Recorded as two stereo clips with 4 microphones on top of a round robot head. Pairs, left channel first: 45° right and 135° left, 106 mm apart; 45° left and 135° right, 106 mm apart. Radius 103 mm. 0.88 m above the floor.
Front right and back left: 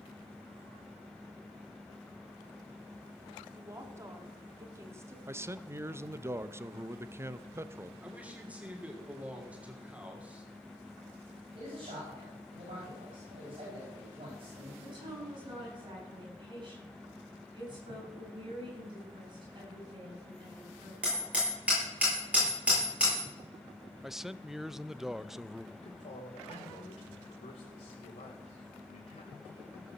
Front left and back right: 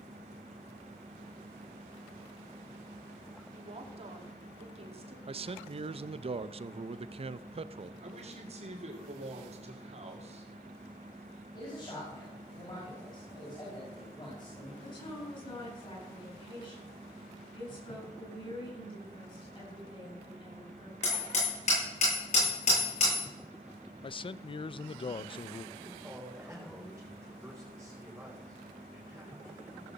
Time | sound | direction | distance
3.5 | a woman speaking | 160° right | 2 m
5.3 | a man speaking | 160° right | 0.6 m
8.0 | a man speaking | 145° right | 3 m
11.6 | a man speaking | 95° left | 5 m
14.8 | a woman speaking | 85° left | 8 m
21.0 | hammering | 55° left | 8.5 m
24.0 | a man speaking | 50° left | 0.5 m
25.8 | a man speaking | 55° right | 3.5 m